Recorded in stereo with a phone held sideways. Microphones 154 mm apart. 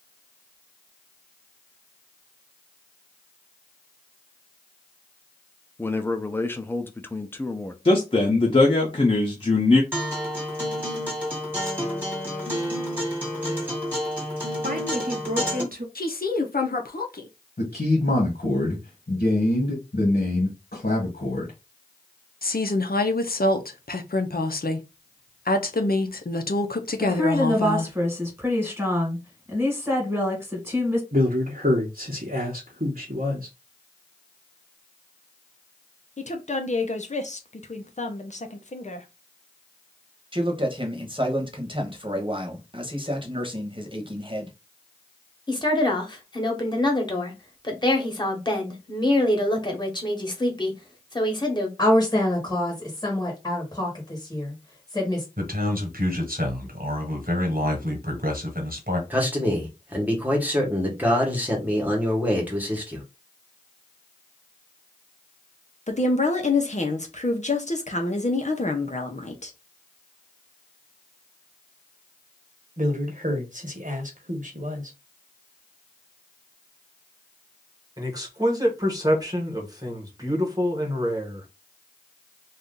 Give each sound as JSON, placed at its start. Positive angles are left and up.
{"t": 5.8, "sound": "a man speaking", "side_deg": 15, "distance_m": 0.5}
{"t": 7.8, "sound": "a man speaking", "side_deg": 35, "distance_m": 0.7}
{"t": 9.9, "sound": "a guitar", "side_deg": -10, "distance_m": 1.9}
{"t": 14.6, "sound": "a woman speaking", "side_deg": -70, "distance_m": 0.9}
{"t": 15.9, "sound": "a woman speaking", "side_deg": 75, "distance_m": 0.7}
{"t": 17.6, "sound": "a man speaking", "side_deg": 75, "distance_m": 1.2}
{"t": 22.4, "sound": "a woman speaking", "side_deg": 75, "distance_m": 0.6}
{"t": 27.0, "sound": "a woman speaking", "side_deg": -15, "distance_m": 1.6}
{"t": 31.1, "sound": "a man speaking", "side_deg": -70, "distance_m": 0.9}
{"t": 36.2, "sound": "a woman speaking", "side_deg": 50, "distance_m": 0.6}
{"t": 40.3, "sound": "a man speaking", "side_deg": -35, "distance_m": 0.9}
{"t": 45.5, "sound": "a woman speaking", "side_deg": 30, "distance_m": 0.9}
{"t": 51.8, "sound": "a woman speaking", "side_deg": 25, "distance_m": 1.3}
{"t": 55.4, "sound": "a man speaking", "side_deg": -75, "distance_m": 1.3}
{"t": 59.1, "sound": "a man speaking", "side_deg": -10, "distance_m": 1.2}
{"t": 65.9, "sound": "a woman speaking", "side_deg": 50, "distance_m": 0.8}
{"t": 72.8, "sound": "a man speaking", "side_deg": -60, "distance_m": 1.0}
{"t": 78.0, "sound": "a man speaking", "side_deg": -25, "distance_m": 1.1}